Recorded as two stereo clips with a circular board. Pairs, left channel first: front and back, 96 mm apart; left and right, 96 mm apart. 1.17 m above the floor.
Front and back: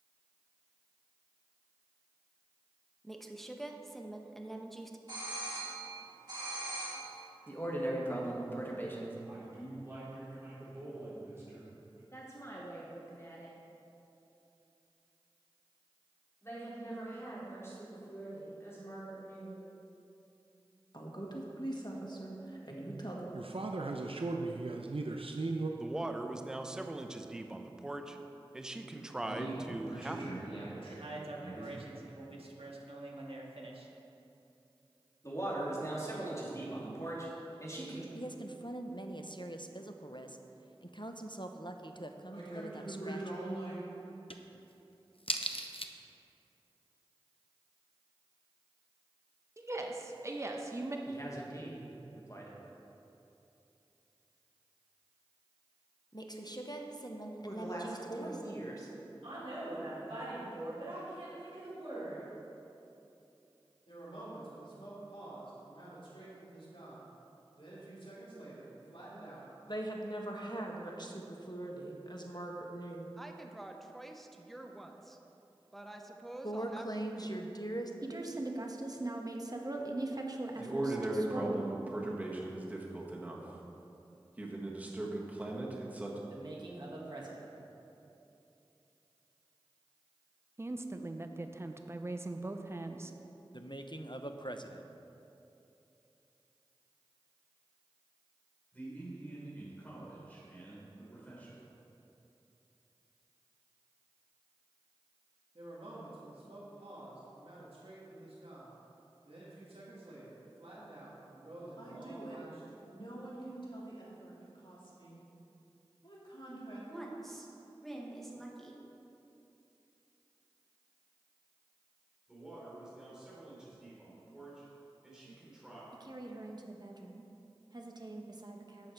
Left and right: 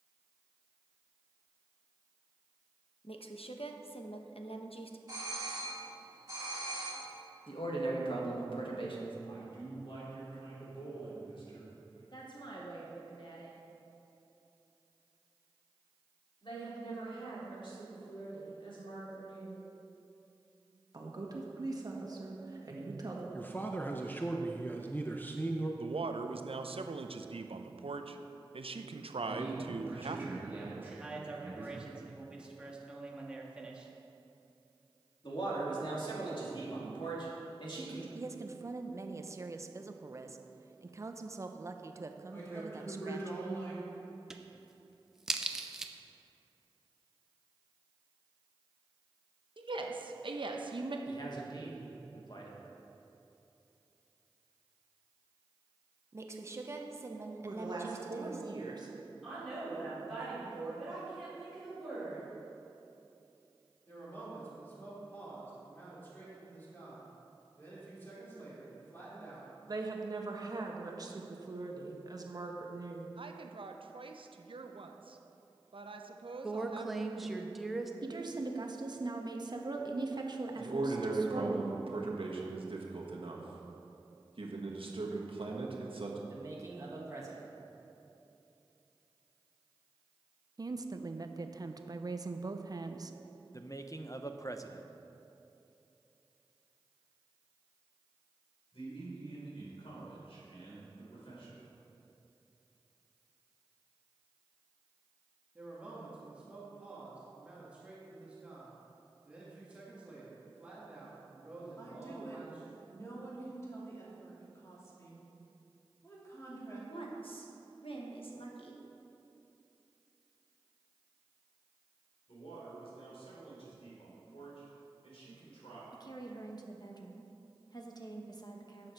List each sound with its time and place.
3.0 s a woman speaking: 85° left, 0.8 m
5.1 s a doorbell: 140° right, 3 m
7.5 s a man speaking: 65° left, 1.6 m
9.3 s a man speaking: 115° left, 4 m
12.1 s a woman speaking: 60° left, 1.0 m
16.4 s a woman speaking: 60° left, 4 m
20.9 s a woman speaking: 40° right, 1.5 m
23.3 s a man speaking: 160° left, 0.5 m
25.8 s a man speaking: 100° right, 0.6 m
29.2 s a man speaking: 20° right, 2 m
30.9 s a man speaking: 170° right, 1.5 m
35.2 s a man speaking: 55° left, 2.5 m
38.1 s a woman speaking: 35° right, 0.6 m
42.3 s a man speaking: 25° left, 4 m
44.3 s a crack: 5° right, 0.6 m
49.6 s a woman speaking: 120° right, 0.7 m
51.1 s a man speaking: 55° left, 1.6 m
56.1 s a woman speaking: 35° right, 0.9 m
57.4 s a woman speaking: 50° right, 1.5 m
59.2 s a woman speaking: straight behind, 4 m
63.9 s a man speaking: 25° left, 3.5 m
69.7 s a woman speaking: 45° right, 1.2 m
73.2 s a woman speaking: 90° right, 0.8 m
76.4 s a woman speaking: 5° right, 0.7 m
78.0 s a woman speaking: 130° right, 1.0 m
80.6 s a man speaking: 105° right, 1.5 m
86.3 s a man speaking: 145° right, 1.9 m
90.6 s a woman speaking: 125° right, 0.6 m
93.5 s a man speaking: 35° left, 0.6 m
98.7 s a man speaking: 75° left, 4 m
105.5 s a man speaking: 165° right, 1.8 m
111.8 s a woman speaking: 30° left, 2.5 m
116.9 s a woman speaking: 85° left, 1.5 m
122.3 s a man speaking: 95° left, 3.5 m
125.9 s a woman speaking: 135° left, 1.0 m